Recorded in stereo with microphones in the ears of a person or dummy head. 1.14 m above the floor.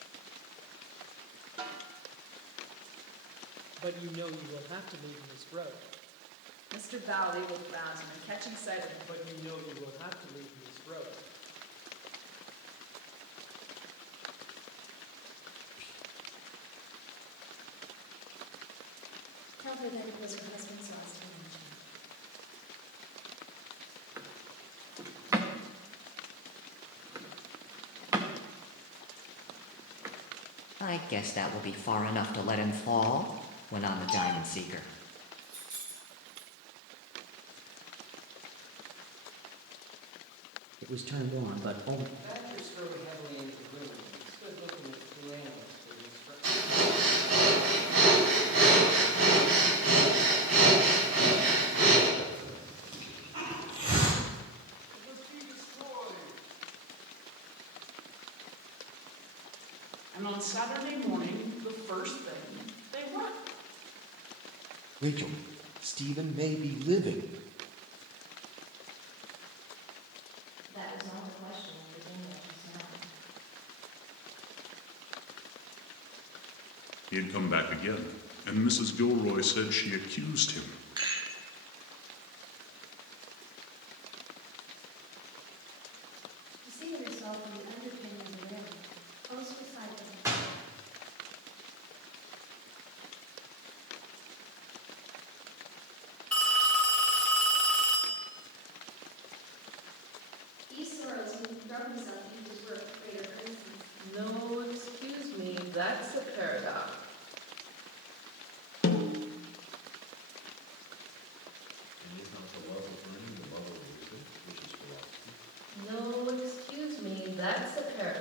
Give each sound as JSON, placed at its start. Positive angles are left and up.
{"t": 1.6, "sound": "a snare drum", "side_deg": -30, "distance_m": 1.9}
{"t": 3.8, "sound": "a woman speaking", "side_deg": -20, "distance_m": 0.9}
{"t": 6.7, "sound": "a woman speaking", "side_deg": -65, "distance_m": 1.6}
{"t": 9.0, "sound": "a woman speaking", "side_deg": 15, "distance_m": 1.5}
{"t": 15.8, "sound": "whispering", "side_deg": 80, "distance_m": 0.7}
{"t": 19.6, "sound": "a woman speaking", "side_deg": 65, "distance_m": 1.9}
{"t": 24.2, "sound": "a drawer", "side_deg": -15, "distance_m": 0.7}
{"t": 30.8, "sound": "a man speaking", "side_deg": 40, "distance_m": 0.8}
{"t": 34.1, "sound": "a cat meowing", "side_deg": 25, "distance_m": 0.7}
{"t": 35.4, "sound": "keys jangling", "side_deg": -20, "distance_m": 3.5}
{"t": 40.8, "sound": "a man speaking", "side_deg": -60, "distance_m": 0.7}
{"t": 42.1, "sound": "a man speaking", "side_deg": -35, "distance_m": 4.5}
{"t": 46.4, "sound": "breathing", "side_deg": -70, "distance_m": 3.5}
{"t": 52.2, "sound": "a hiss", "side_deg": -30, "distance_m": 3.0}
{"t": 54.9, "sound": "a man speaking", "side_deg": -15, "distance_m": 4.0}
{"t": 60.1, "sound": "a woman speaking", "side_deg": -65, "distance_m": 3.5}
{"t": 65.0, "sound": "a man speaking", "side_deg": -25, "distance_m": 0.9}
{"t": 70.7, "sound": "a woman speaking", "side_deg": -40, "distance_m": 5.0}
{"t": 77.1, "sound": "a man speaking", "side_deg": 55, "distance_m": 0.9}
{"t": 81.0, "sound": "a rattle", "side_deg": -20, "distance_m": 1.1}
{"t": 86.6, "sound": "a woman speaking", "side_deg": -40, "distance_m": 5.5}
{"t": 90.2, "sound": "a door slam", "side_deg": -15, "distance_m": 2.0}
{"t": 96.3, "sound": "a phone ringing", "side_deg": 10, "distance_m": 1.2}
{"t": 100.7, "sound": "a woman speaking", "side_deg": 0, "distance_m": 4.5}
{"t": 104.0, "sound": "a woman speaking", "side_deg": -65, "distance_m": 2.5}
{"t": 108.8, "sound": "a snare drum", "side_deg": 50, "distance_m": 0.9}
{"t": 112.0, "sound": "a man speaking", "side_deg": 60, "distance_m": 1.6}
{"t": 115.7, "sound": "a woman speaking", "side_deg": -15, "distance_m": 4.5}